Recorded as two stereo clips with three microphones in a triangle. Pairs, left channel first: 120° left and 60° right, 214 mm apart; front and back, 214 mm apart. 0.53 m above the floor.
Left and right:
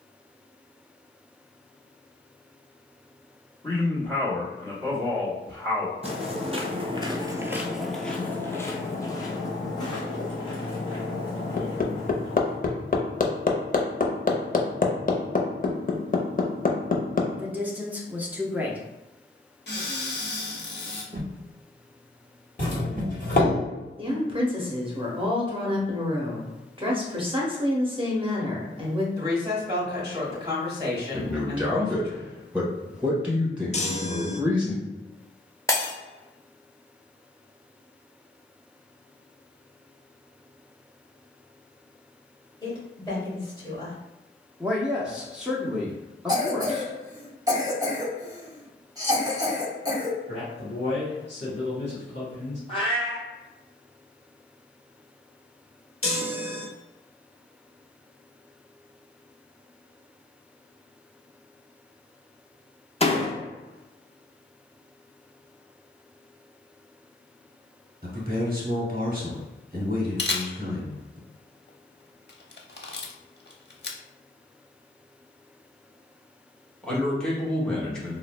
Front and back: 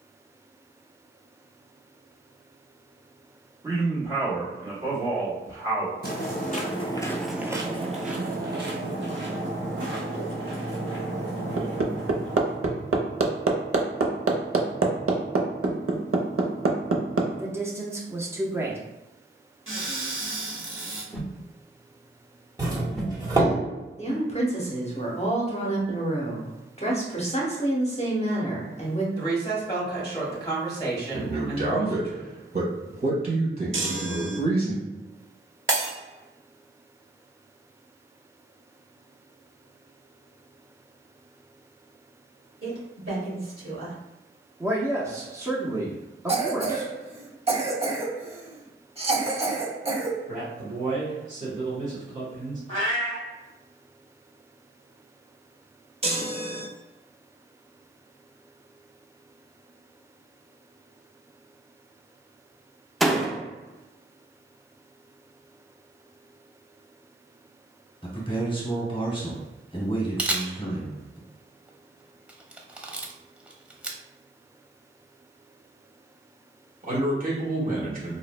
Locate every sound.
3.6 s a man speaking: 130° left, 1.2 m
6.0 s footsteps: 10° right, 0.8 m; by 12.6 s 175° right, 3 m
11.6 s hammering: 170° left, 0.6 m
17.3 s a woman speaking: 130° right, 0.6 m
19.7 s a cupboard door: 155° left, 1.2 m
21.1 s a whoosh: 90° right, 0.6 m
22.6 s a doorbell: 115° left, 1.3 m
24.0 s a woman speaking: 20° right, 0.8 m
29.2 s a woman speaking: 35° right, 1.2 m
31.1 s a man speaking: 145° right, 1.7 m
33.7 s a chime: straight behind, 0.6 m
35.7 s breaking glass: 165° right, 0.9 m
42.6 s a woman speaking: 170° right, 1.9 m
44.6 s a man speaking: 135° right, 0.6 m
46.3 s a cough: 130° right, 1.1 m
50.3 s a man speaking: 145° left, 1.5 m
52.7 s a cat meowing: 175° right, 1.3 m
56.0 s a chime: 115° left, 0.7 m
63.0 s a door slam: 90° left, 0.6 m
68.0 s a man speaking: 55° right, 0.9 m
70.2 s a camera shutter: 95° left, 0.5 m
76.8 s a man speaking: 155° right, 1.1 m